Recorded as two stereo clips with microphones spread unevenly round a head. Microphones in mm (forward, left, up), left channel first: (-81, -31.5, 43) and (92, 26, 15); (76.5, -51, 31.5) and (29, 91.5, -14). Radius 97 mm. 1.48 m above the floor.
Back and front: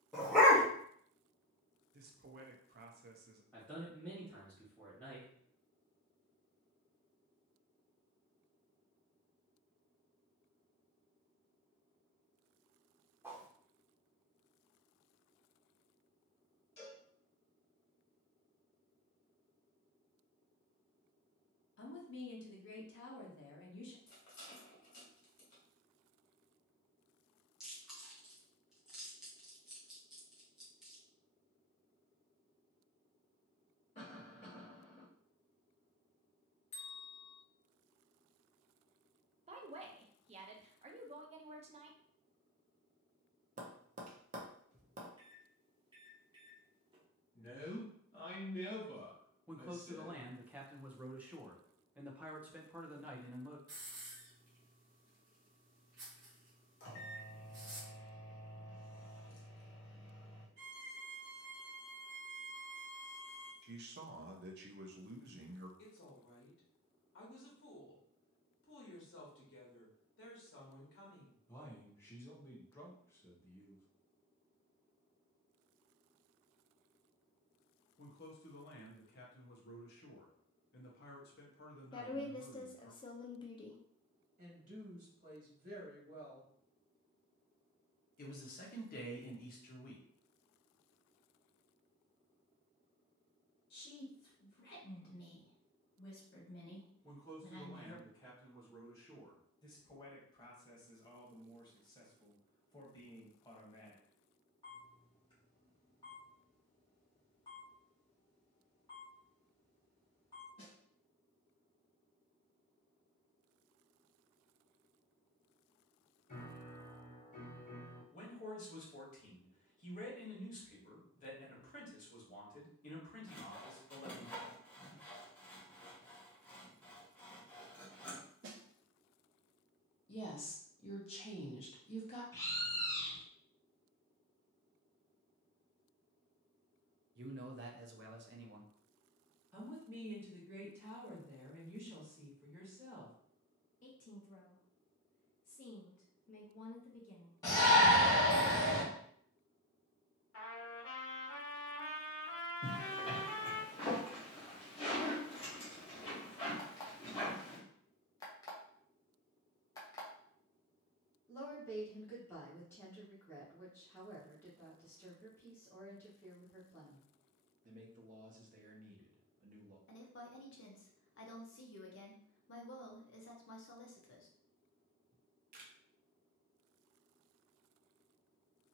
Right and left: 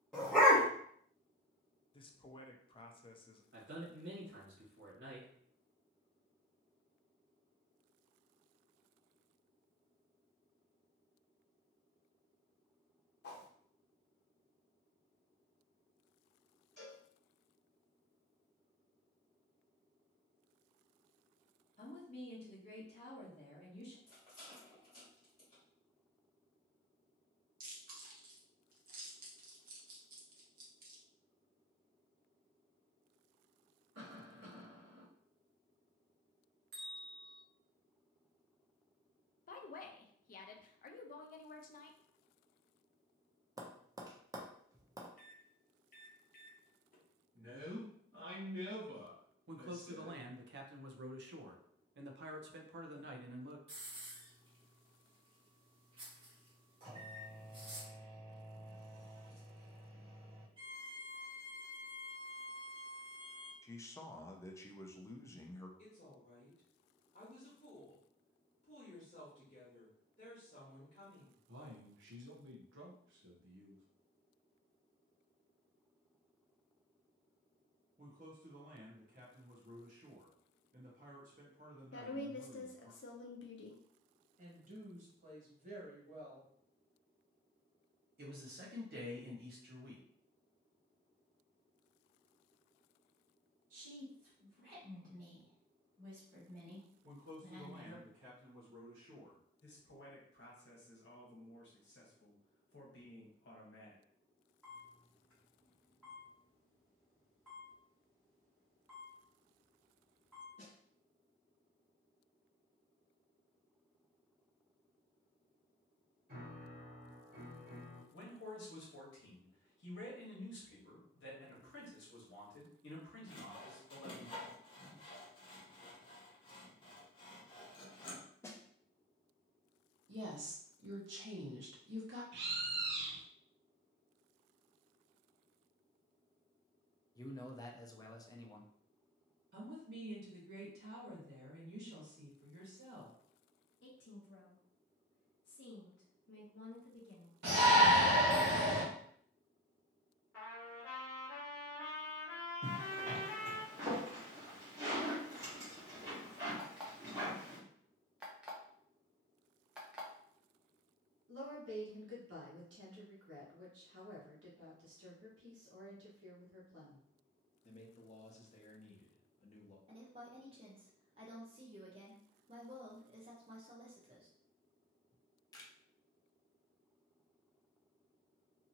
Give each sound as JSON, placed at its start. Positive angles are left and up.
{"t": 0.1, "sound": "a dog barking", "azimuth_deg": -95, "distance_m": 0.9}
{"t": 1.9, "sound": "a man speaking", "azimuth_deg": -25, "distance_m": 0.6}
{"t": 3.5, "sound": "a man speaking", "azimuth_deg": 120, "distance_m": 1.3}
{"t": 13.2, "sound": "a whoosh", "azimuth_deg": -55, "distance_m": 0.8}
{"t": 16.8, "sound": "a cowbell", "azimuth_deg": -140, "distance_m": 1.7}
{"t": 21.8, "sound": "a woman speaking", "azimuth_deg": -135, "distance_m": 0.9}
{"t": 24.1, "sound": "a rattle", "azimuth_deg": -125, "distance_m": 1.4}
{"t": 27.6, "sound": "chewing", "azimuth_deg": 120, "distance_m": 0.8}
{"t": 34.0, "sound": "a cough", "azimuth_deg": 140, "distance_m": 0.9}
{"t": 36.7, "sound": "a bell", "azimuth_deg": 145, "distance_m": 0.9}
{"t": 39.5, "sound": "a woman speaking", "azimuth_deg": -35, "distance_m": 0.6}
{"t": 43.6, "sound": "tapping", "azimuth_deg": 30, "distance_m": 0.5}
{"t": 45.2, "sound": "a microwave", "azimuth_deg": -50, "distance_m": 0.7}
{"t": 47.4, "sound": "a man speaking", "azimuth_deg": 150, "distance_m": 1.7}
{"t": 49.5, "sound": "a man speaking", "azimuth_deg": 105, "distance_m": 0.6}
{"t": 53.7, "sound": "a hiss", "azimuth_deg": 55, "distance_m": 1.5}
{"t": 56.8, "sound": "a microwave", "azimuth_deg": 175, "distance_m": 0.8}
{"t": 60.6, "sound": "a violin", "azimuth_deg": 45, "distance_m": 1.0}
{"t": 63.6, "sound": "a man speaking", "azimuth_deg": -15, "distance_m": 0.6}
{"t": 65.8, "sound": "a woman speaking", "azimuth_deg": -130, "distance_m": 1.1}
{"t": 71.5, "sound": "a man speaking", "azimuth_deg": 125, "distance_m": 0.8}
{"t": 78.0, "sound": "a man speaking", "azimuth_deg": 165, "distance_m": 0.7}
{"t": 81.9, "sound": "a woman speaking", "azimuth_deg": -95, "distance_m": 0.6}
{"t": 84.4, "sound": "a woman speaking", "azimuth_deg": 70, "distance_m": 1.5}
{"t": 88.2, "sound": "a man speaking", "azimuth_deg": 155, "distance_m": 0.9}
{"t": 93.7, "sound": "a woman speaking", "azimuth_deg": 160, "distance_m": 1.4}
{"t": 97.0, "sound": "a man speaking", "azimuth_deg": 130, "distance_m": 1.2}
{"t": 99.6, "sound": "a man speaking", "azimuth_deg": -95, "distance_m": 1.0}
{"t": 104.6, "sound": "a camera shutter", "azimuth_deg": -125, "distance_m": 1.1}
{"t": 110.6, "sound": "a snare drum", "azimuth_deg": -115, "distance_m": 1.5}
{"t": 116.3, "sound": "a piano", "azimuth_deg": 145, "distance_m": 1.5}
{"t": 118.1, "sound": "a man speaking", "azimuth_deg": -110, "distance_m": 1.1}
{"t": 123.3, "sound": "sawing", "azimuth_deg": -90, "distance_m": 0.7}
{"t": 128.4, "sound": "a snare drum", "azimuth_deg": -5, "distance_m": 0.7}
{"t": 130.1, "sound": "a woman speaking", "azimuth_deg": 140, "distance_m": 0.9}
{"t": 132.3, "sound": "a bird", "azimuth_deg": 125, "distance_m": 0.5}
{"t": 137.2, "sound": "a man speaking", "azimuth_deg": -15, "distance_m": 0.6}
{"t": 139.5, "sound": "a woman speaking", "azimuth_deg": 100, "distance_m": 1.2}
{"t": 143.8, "sound": "a woman speaking", "azimuth_deg": -110, "distance_m": 0.6}
{"t": 147.4, "sound": "a shout", "azimuth_deg": 125, "distance_m": 1.3}
{"t": 150.3, "sound": "a trumpet", "azimuth_deg": -150, "distance_m": 1.0}
{"t": 152.6, "sound": "a zipper", "azimuth_deg": -170, "distance_m": 1.1}
{"t": 156.6, "sound": "an alarm clock", "azimuth_deg": -140, "distance_m": 0.5}
{"t": 161.3, "sound": "a woman speaking", "azimuth_deg": 125, "distance_m": 1.1}
{"t": 167.6, "sound": "a man speaking", "azimuth_deg": -20, "distance_m": 0.8}
{"t": 169.9, "sound": "a woman speaking", "azimuth_deg": 170, "distance_m": 0.8}
{"t": 175.1, "sound": "a camera shutter", "azimuth_deg": -25, "distance_m": 0.6}